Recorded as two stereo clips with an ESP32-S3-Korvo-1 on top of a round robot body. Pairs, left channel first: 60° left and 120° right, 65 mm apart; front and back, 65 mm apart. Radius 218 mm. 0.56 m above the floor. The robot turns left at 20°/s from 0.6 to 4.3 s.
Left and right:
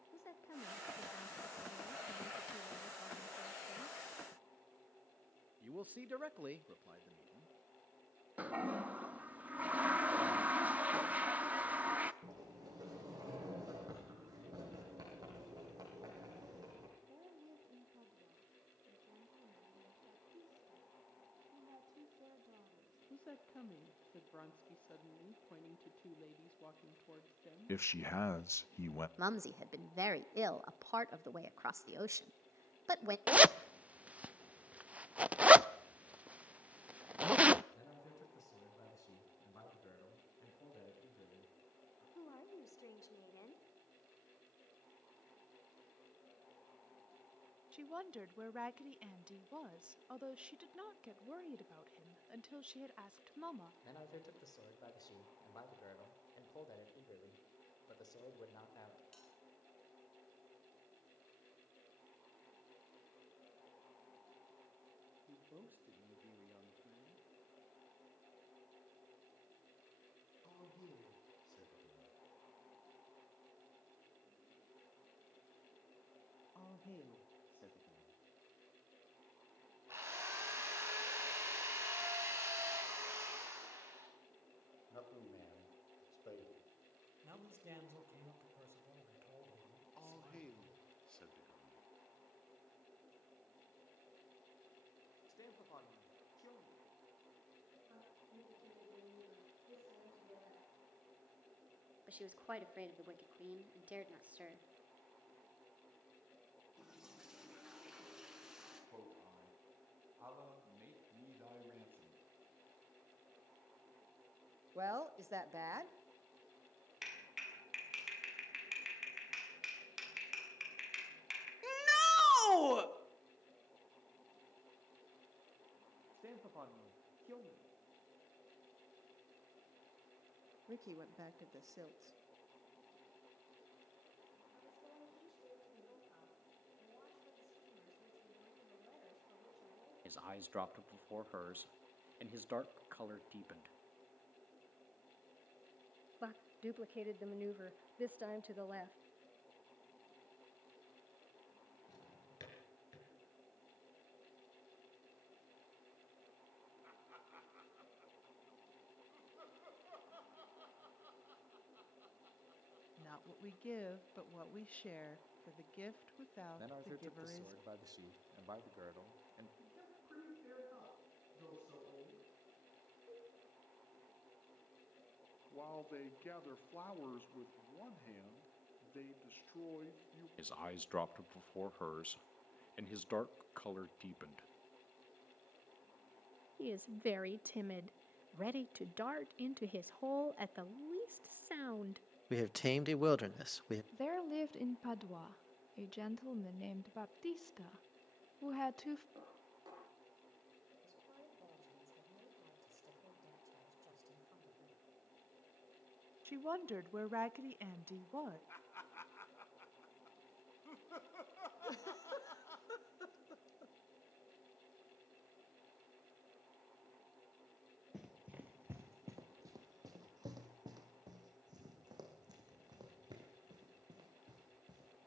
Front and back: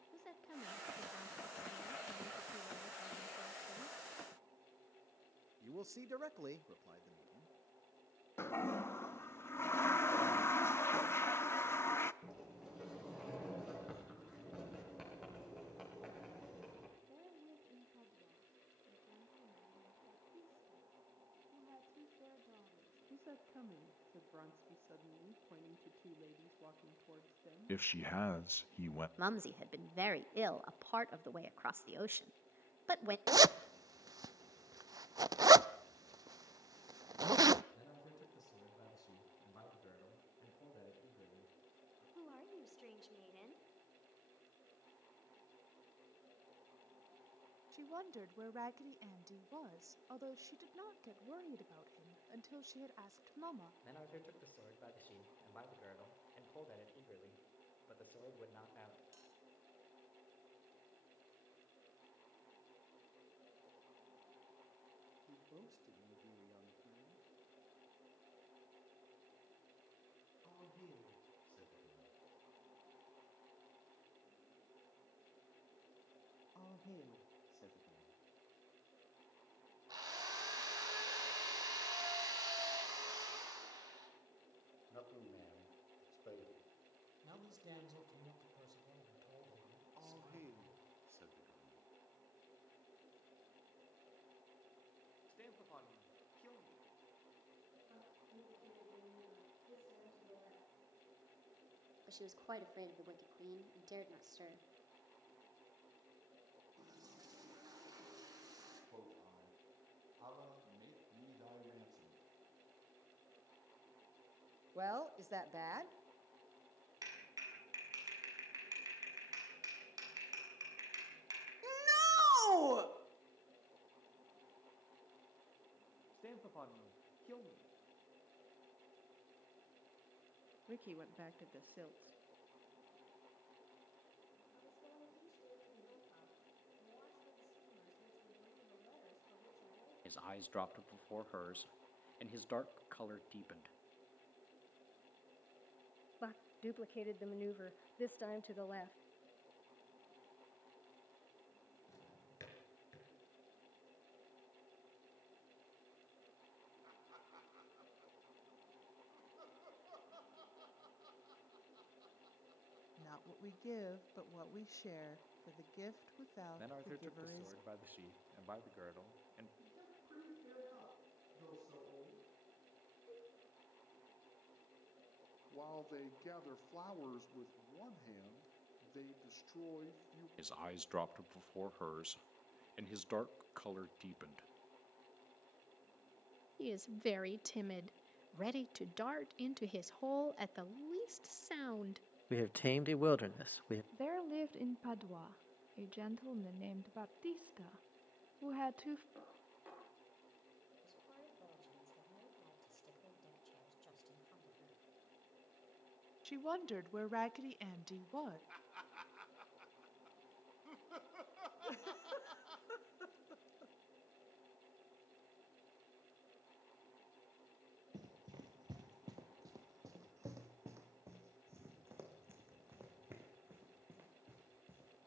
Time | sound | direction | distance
0.1 | a woman speaking | 75° left | 1.4 m
5.6 | a man speaking | straight behind | 0.8 m
8.4 | a toilet flushing | 50° right | 0.7 m
12.2 | a sliding door | 100° right | 9 m
17.0 | a woman speaking | 135° right | 2 m
23.1 | a woman speaking | 130° left | 1.2 m
27.7 | a man speaking | 40° left | 0.7 m
29.2 | a woman speaking | 140° right | 0.9 m
33.3 | a zipper | 170° left | 0.5 m
37.7 | a man speaking | 25° left | 7.5 m
42.1 | a woman speaking | 90° left | 2.5 m
47.7 | a woman speaking | 170° left | 0.8 m
53.8 | a man speaking | 65° left | 3.5 m
59.1 | a bell | 145° left | 7.5 m
65.3 | a man speaking | 175° right | 2.0 m
70.4 | a man speaking | 70° left | 8 m
76.5 | a man speaking | 10° left | 1.8 m
79.9 | a drill | 170° right | 6.5 m
84.9 | a man speaking | 30° left | 4 m
87.2 | a man speaking | 170° right | 4 m
90.0 | a man speaking | 135° left | 2 m
95.3 | a man speaking | 70° left | 2.5 m
97.9 | a woman speaking | 160° right | 9 m
102.1 | a woman speaking | 175° left | 1.7 m
106.8 | a toilet flushing | 160° left | 4.5 m
108.9 | a man speaking | 175° right | 4 m
114.8 | a woman speaking | 150° right | 1.3 m
117.0 | a clap | 155° left | 7.5 m
121.6 | a shout | 155° left | 1.9 m
126.1 | a man speaking | 65° right | 1.7 m
130.7 | a woman speaking | 120° right | 1.2 m
134.5 | a woman speaking | 30° right | 5 m
140.1 | a man speaking | 65° right | 1.0 m
146.2 | a woman speaking | 60° right | 0.9 m
151.9 | a drawer | 40° left | 5 m
156.8 | laughter | 175° right | 5 m
163.0 | a woman speaking | 5° right | 1.0 m
166.6 | a man speaking | 120° right | 1.4 m
169.6 | a woman speaking | 175° left | 9.5 m
173.1 | a cowbell | 65° right | 5 m
175.5 | a man speaking | 5° left | 1.7 m
180.4 | a man speaking | 110° left | 0.9 m
186.6 | a woman speaking | 100° right | 0.7 m
192.3 | a man speaking | 30° right | 0.6 m
193.9 | a woman speaking | 140° left | 1.0 m
199.2 | dishes clattering | 115° right | 8.5 m
200.8 | a woman speaking | 85° right | 4 m
206.2 | a woman speaking | 100° right | 0.9 m
208.5 | laughter | 105° left | 2 m
211.6 | a giggle | 45° left | 0.9 m
217.9 | running footsteps | 155° left | 0.9 m